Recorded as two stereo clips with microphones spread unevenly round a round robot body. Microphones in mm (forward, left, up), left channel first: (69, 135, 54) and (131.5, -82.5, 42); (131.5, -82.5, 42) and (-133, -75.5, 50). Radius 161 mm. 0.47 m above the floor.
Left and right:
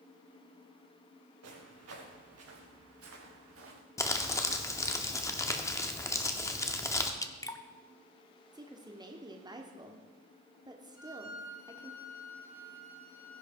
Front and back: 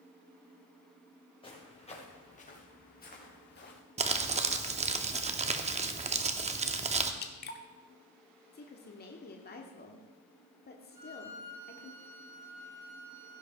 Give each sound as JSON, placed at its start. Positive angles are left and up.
{"t": 1.4, "sound": "footsteps", "azimuth_deg": -70, "distance_m": 4.5}
{"t": 4.0, "sound": "crumpling", "azimuth_deg": 170, "distance_m": 0.9}
{"t": 7.2, "sound": "dripping", "azimuth_deg": 30, "distance_m": 0.9}
{"t": 8.5, "sound": "a woman speaking", "azimuth_deg": -15, "distance_m": 1.2}
{"t": 10.9, "sound": "a violin", "azimuth_deg": 165, "distance_m": 3.5}